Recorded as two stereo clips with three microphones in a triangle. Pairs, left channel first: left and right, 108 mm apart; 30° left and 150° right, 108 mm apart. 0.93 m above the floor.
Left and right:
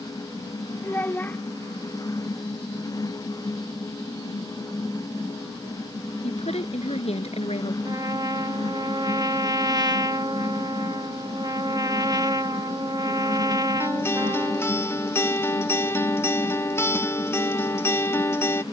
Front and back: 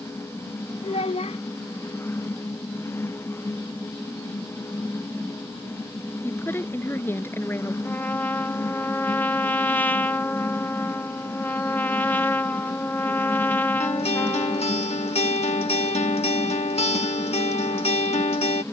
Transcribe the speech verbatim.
Iya ya. He put it in her hand and ran away.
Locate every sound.
0.8 s a child speaking: 20° left
6.2 s a woman speaking: 100° left
7.8 s a trumpet: 40° right
13.8 s a guitar: 25° left